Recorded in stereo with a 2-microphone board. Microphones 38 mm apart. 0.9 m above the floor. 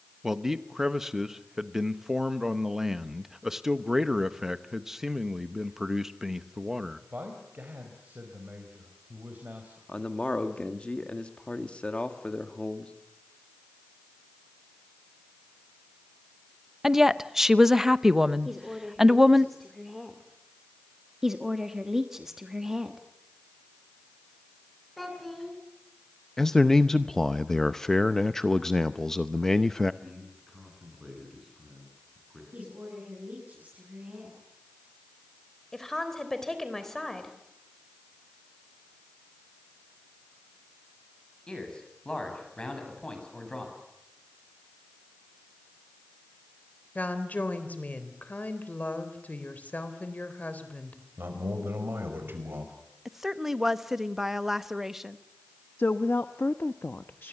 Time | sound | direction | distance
0.2 | a man speaking | 10° right (ahead or behind) | 1.2 m
7.1 | a man speaking | 50° right (ahead or behind) | 4 m
9.9 | a man speaking | 30° left (ahead or behind) | 2 m
16.8 | a woman speaking | 10° right (ahead or behind) | 0.9 m
18.4 | a woman speaking | centre (ahead or behind) | 2.5 m
21.2 | a woman speaking | 10° right (ahead or behind) | 1.4 m
25.0 | a child speaking | 5° left (ahead or behind) | 5.5 m
26.4 | a man speaking | 10° left (ahead or behind) | 0.6 m
30.0 | a man speaking | 10° right (ahead or behind) | 7.5 m
32.5 | a woman speaking | 35° right (ahead or behind) | 10 m
35.7 | a woman speaking | 10° left (ahead or behind) | 3.5 m
41.5 | a man speaking | 25° left (ahead or behind) | 7.5 m
47.0 | a woman speaking | 45° left (ahead or behind) | 3.5 m
51.2 | a man speaking | 80° right | 5.5 m
53.0 | a woman speaking | 10° right (ahead or behind) | 1.1 m
55.8 | a woman speaking | 70° left (ahead or behind) | 0.9 m